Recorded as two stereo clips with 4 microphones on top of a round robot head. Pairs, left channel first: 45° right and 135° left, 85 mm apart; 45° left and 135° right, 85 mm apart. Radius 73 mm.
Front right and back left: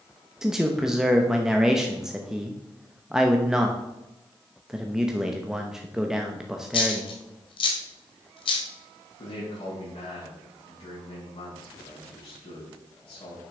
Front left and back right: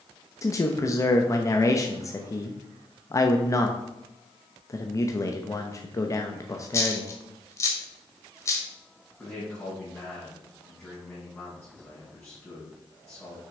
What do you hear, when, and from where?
0.4 s a man speaking: 55° left, 1.0 m
6.7 s a dropped coin: 15° right, 1.7 m
9.2 s a man speaking: 20° right, 5.5 m